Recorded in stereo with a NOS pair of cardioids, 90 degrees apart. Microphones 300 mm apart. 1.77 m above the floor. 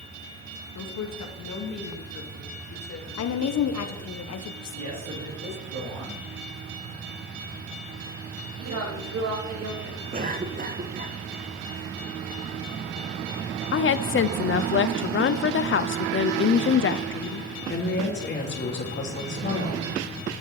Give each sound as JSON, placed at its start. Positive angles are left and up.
{"t": 0.8, "sound": "a woman speaking", "azimuth_deg": 65, "distance_m": 2.0}
{"t": 3.2, "sound": "a woman speaking", "azimuth_deg": 60, "distance_m": 1.3}
{"t": 4.7, "sound": "a man speaking", "azimuth_deg": -60, "distance_m": 4.5}
{"t": 8.6, "sound": "a woman speaking", "azimuth_deg": -55, "distance_m": 5.5}
{"t": 10.1, "sound": "a cough", "azimuth_deg": -30, "distance_m": 1.7}
{"t": 13.7, "sound": "a woman speaking", "azimuth_deg": 40, "distance_m": 0.8}
{"t": 17.7, "sound": "a woman speaking", "azimuth_deg": 35, "distance_m": 3.5}